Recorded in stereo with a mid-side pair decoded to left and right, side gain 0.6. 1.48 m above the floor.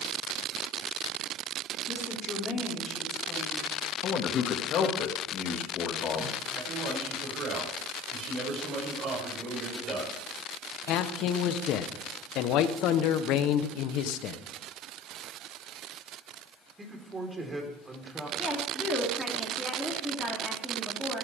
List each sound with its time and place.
1.9 s a woman speaking: 35° left, 4.5 m
4.0 s a man speaking: 55° left, 2 m
6.6 s a man speaking: 35° right, 6.5 m
10.9 s a man speaking: 65° left, 1.0 m
16.8 s a man speaking: 15° right, 4 m
18.4 s a woman speaking: straight ahead, 3 m